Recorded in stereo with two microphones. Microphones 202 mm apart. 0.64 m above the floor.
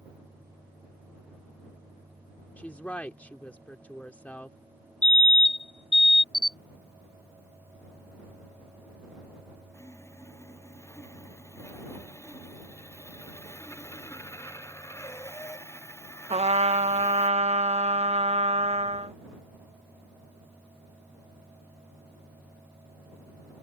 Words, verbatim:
She's right, she whispered to herself.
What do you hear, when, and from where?
2.6 s a woman speaking: 10° left (ahead or behind)
5.0 s a fire alarm: 40° left (ahead or behind)
6.3 s a camera shutter: 20° right (ahead or behind)
9.7 s sawing: 15° left (ahead or behind)
16.3 s a trumpet: 35° right (ahead or behind)